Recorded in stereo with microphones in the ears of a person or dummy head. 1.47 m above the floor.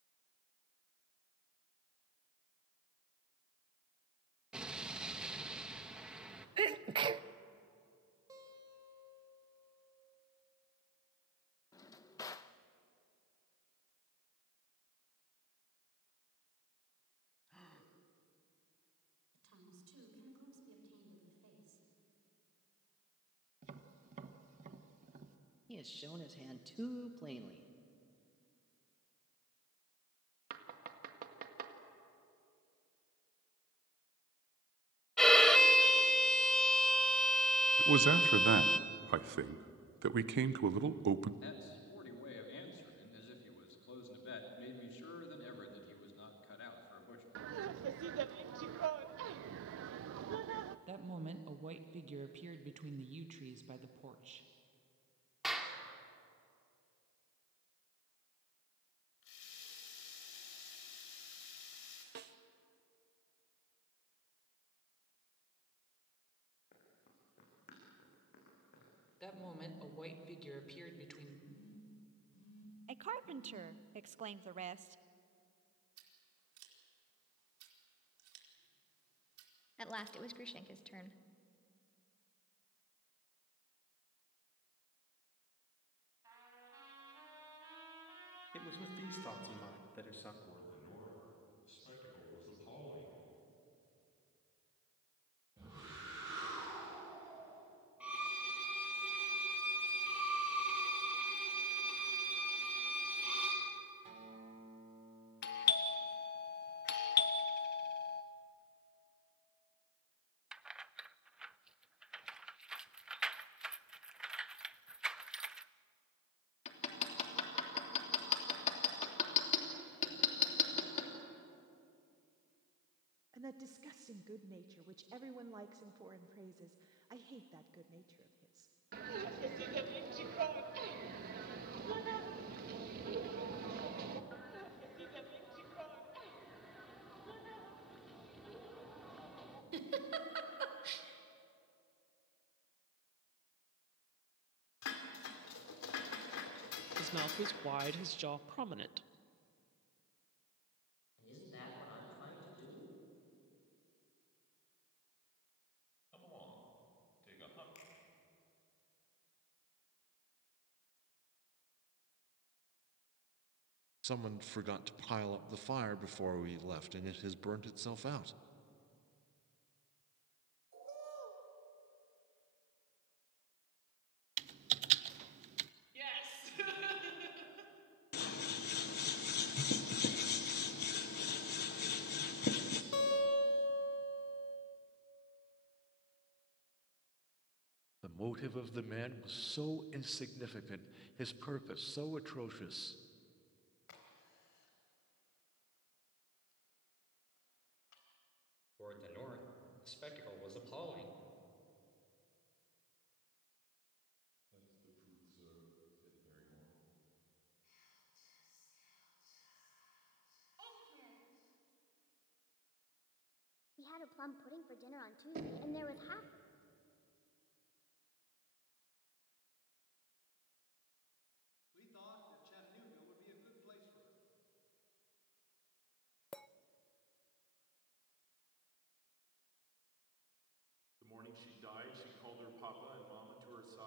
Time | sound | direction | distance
4.5 | an explosion | 5° right (ahead or behind) | 1.7 m
6.6 | a sneeze | 25° right (ahead or behind) | 0.7 m
8.3 | a guitar | 20° right (ahead or behind) | 6 m
11.7 | a drawer | 15° left (ahead or behind) | 0.8 m
17.5 | a gasp | centre (ahead or behind) | 2.5 m
19.3 | a woman speaking | 70° right (ahead or behind) | 7.5 m
23.6 | tapping | 40° right (ahead or behind) | 1.5 m
25.7 | a man speaking | centre (ahead or behind) | 1.3 m
30.5 | knocking | 50° right (ahead or behind) | 1.9 m
35.2 | a violin | centre (ahead or behind) | 1.6 m
37.8 | a man speaking | 55° right (ahead or behind) | 0.9 m
41.4 | a man speaking | 65° left (ahead or behind) | 3 m
47.4 | laughter | 70° right (ahead or behind) | 0.6 m
50.9 | a woman speaking | 35° right (ahead or behind) | 1.1 m
55.4 | a clap | 5° right (ahead or behind) | 2.5 m
59.2 | a running tap | 70° left (ahead or behind) | 5.5 m
62.1 | a snare drum | 50° right (ahead or behind) | 1.1 m
66.7 | running footsteps | 40° left (ahead or behind) | 6 m
69.2 | a woman speaking | centre (ahead or behind) | 4 m
71.4 | a phone buzzing | 70° left (ahead or behind) | 4.5 m
72.9 | a woman speaking | 35° right (ahead or behind) | 0.8 m
76.0 | scissors | 85° right | 4.5 m
79.8 | a woman speaking | 5° left (ahead or behind) | 1.4 m
86.2 | a trumpet | 20° right (ahead or behind) | 8.5 m
88.5 | a man speaking | 10° left (ahead or behind) | 3 m
90.4 | a man speaking | 35° left (ahead or behind) | 8.5 m
95.6 | a whoosh | 15° right (ahead or behind) | 9.5 m
98.0 | a violin | 10° right (ahead or behind) | 7 m
104.0 | a guitar | 35° right (ahead or behind) | 6 m
105.4 | a doorbell | 55° left (ahead or behind) | 1.2 m
110.5 | keys jangling | 5° right (ahead or behind) | 0.6 m
116.7 | hammering | 35° left (ahead or behind) | 3 m
123.3 | a woman speaking | 20° right (ahead or behind) | 1.1 m
128.9 | laughter | 55° right (ahead or behind) | 2.5 m
134.3 | laughter | centre (ahead or behind) | 3.5 m
139.7 | a giggle | 55° right (ahead or behind) | 2.5 m
144.8 | dishes clattering | 75° left (ahead or behind) | 2.5 m
147.0 | a woman speaking | 40° right (ahead or behind) | 0.6 m
151.2 | a man speaking | 65° left (ahead or behind) | 8.5 m
156.1 | a man speaking | 10° left (ahead or behind) | 8 m
157.8 | a finger snap | 85° left | 10 m
164.0 | a man speaking | 60° right (ahead or behind) | 0.9 m
170.7 | a bird | 55° right (ahead or behind) | 3.5 m
174.4 | typing on a keyboard | 40° right (ahead or behind) | 0.6 m
175.9 | laughter | 50° right (ahead or behind) | 5 m
178.1 | scissors | 50° left (ahead or behind) | 1.2 m
182.9 | a guitar | 80° left | 3.5 m
188.0 | a man speaking | centre (ahead or behind) | 1.1 m
193.9 | a crack | 60° left (ahead or behind) | 3.5 m
198.8 | a man speaking | 5° left (ahead or behind) | 5.5 m
204.5 | a man speaking | 50° right (ahead or behind) | 6 m
207.6 | whispering | 45° left (ahead or behind) | 5 m
210.6 | a child speaking | 20° right (ahead or behind) | 4.5 m
213.8 | a woman speaking | 20° left (ahead or behind) | 1.2 m
215.3 | knocking | 50° right (ahead or behind) | 3.5 m
221.7 | a man speaking | 85° left | 4.5 m
226.3 | a clink | centre (ahead or behind) | 0.6 m
231.0 | a man speaking | 20° right (ahead or behind) | 4 m